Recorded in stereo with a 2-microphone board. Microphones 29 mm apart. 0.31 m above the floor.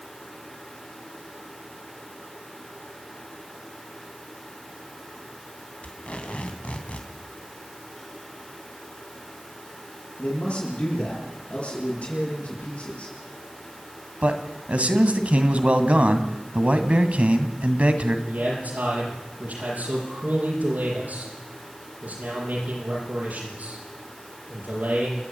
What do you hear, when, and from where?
5.8 s tape being pulled: 60° left (ahead or behind), 3 m
10.2 s a man speaking: 60° left (ahead or behind), 7 m
14.2 s a man speaking: 55° right (ahead or behind), 2 m
18.3 s a man speaking: 80° right, 8 m